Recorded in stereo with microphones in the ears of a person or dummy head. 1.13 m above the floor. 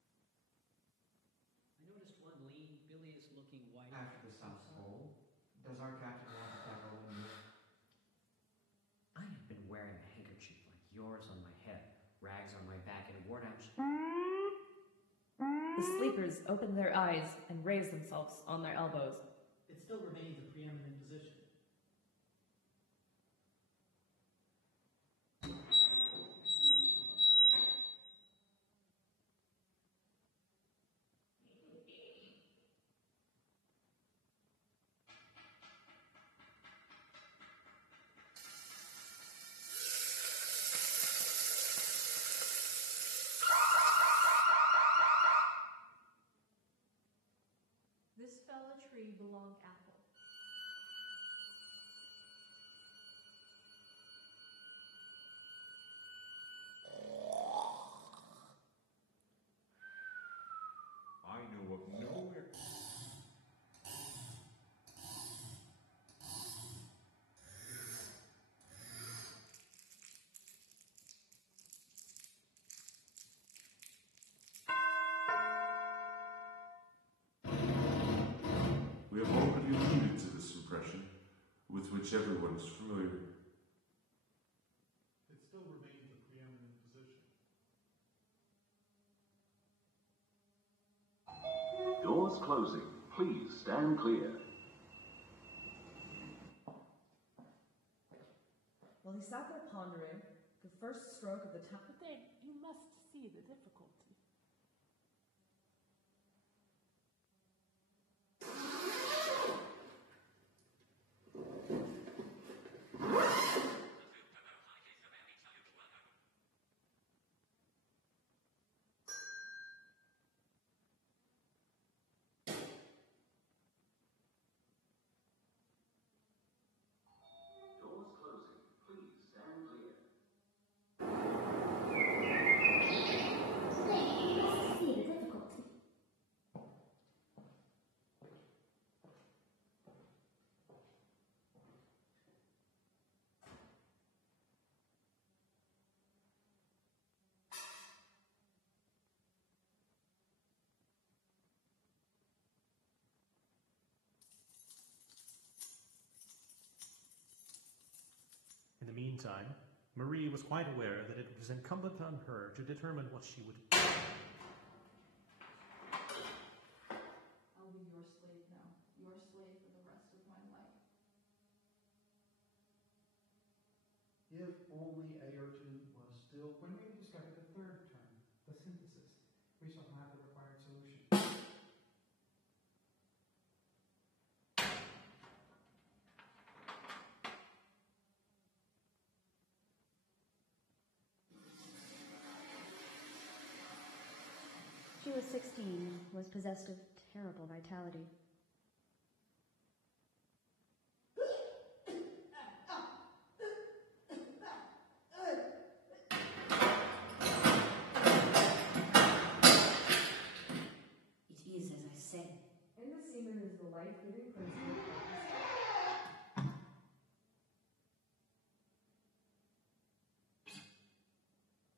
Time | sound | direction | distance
1.8 | a man speaking | 55° right (ahead or behind) | 3 m
3.9 | a man speaking | 45° right (ahead or behind) | 6 m
6.2 | breathing | 65° left (ahead or behind) | 2.5 m
9.2 | a man speaking | 75° left (ahead or behind) | 1.4 m
13.8 | an alarm | 5° left (ahead or behind) | 0.5 m
15.8 | a woman speaking | 40° left (ahead or behind) | 0.7 m
19.7 | a man speaking | 30° left (ahead or behind) | 3 m
25.4 | a fire alarm | 70° left (ahead or behind) | 4 m
31.4 | a squeak | 55° left (ahead or behind) | 4 m
35.1 | ticking | 20° left (ahead or behind) | 6 m
38.4 | frying | 50° right (ahead or behind) | 0.9 m
43.4 | an alarm | 50° right (ahead or behind) | 5 m
48.2 | a woman speaking | 55° right (ahead or behind) | 1.0 m
50.1 | a violin | 35° right (ahead or behind) | 4.5 m
56.9 | snoring | 60° right (ahead or behind) | 0.6 m
61.2 | a man speaking | 60° left (ahead or behind) | 1.4 m
62.5 | cutlery clinking | 75° right (ahead or behind) | 3.5 m
69.5 | crumpling | 60° right (ahead or behind) | 0.8 m
74.7 | a doorbell | 10° left (ahead or behind) | 1.2 m
77.4 | a drill | 70° left (ahead or behind) | 1.4 m
79.1 | a man speaking | 55° right (ahead or behind) | 1.5 m
85.3 | a man speaking | 45° right (ahead or behind) | 4.5 m
91.3 | a sliding door | 15° right (ahead or behind) | 0.6 m
96.7 | footsteps | 30° right (ahead or behind) | 1.7 m
99.0 | a woman speaking | 15° left (ahead or behind) | 1.1 m
101.9 | a woman speaking | 20° right (ahead or behind) | 0.6 m
108.4 | a zipper | 45° right (ahead or behind) | 2.5 m
114.0 | whispering | 55° right (ahead or behind) | 1.3 m
119.1 | a bell | 15° right (ahead or behind) | 6 m
122.5 | a pop | 55° right (ahead or behind) | 3.5 m
127.1 | a sliding door | 50° right (ahead or behind) | 2.5 m
131.0 | a bird | 80° right | 2.0 m
133.8 | a woman speaking | 45° left (ahead or behind) | 1.8 m
136.6 | footsteps | 60° left (ahead or behind) | 2.5 m
143.4 | a gunshot | 65° left (ahead or behind) | 2.5 m
147.5 | dishes clattering | 40° left (ahead or behind) | 5.5 m
154.2 | keys jangling | 65° left (ahead or behind) | 1.2 m
158.8 | a man speaking | 70° right (ahead or behind) | 0.5 m
163.7 | a door slam | 30° left (ahead or behind) | 1.6 m
166.1 | dishes clattering | 75° left (ahead or behind) | 3 m
167.5 | a woman speaking | 40° right (ahead or behind) | 4 m
174.3 | a man speaking | 5° right (ahead or behind) | 5 m
176.6 | a man speaking | 20° left (ahead or behind) | 3.5 m
181.1 | a snare drum | 20° left (ahead or behind) | 0.7 m
184.6 | a door slam | centre (ahead or behind) | 0.6 m
191.3 | a toilet flushing | 70° right (ahead or behind) | 4 m
195.0 | a woman speaking | 10° left (ahead or behind) | 0.6 m
201.2 | a shout | 10° left (ahead or behind) | 6 m
206.1 | a door slam | 70° right (ahead or behind) | 1.3 m
211.3 | a woman speaking | 65° right (ahead or behind) | 2 m
212.8 | a woman speaking | 10° right (ahead or behind) | 6 m
214.4 | a zipper | 45° left (ahead or behind) | 3 m
216.1 | tape being pulled | 15° left (ahead or behind) | 1.2 m
220.5 | a guitar | centre (ahead or behind) | 0.7 m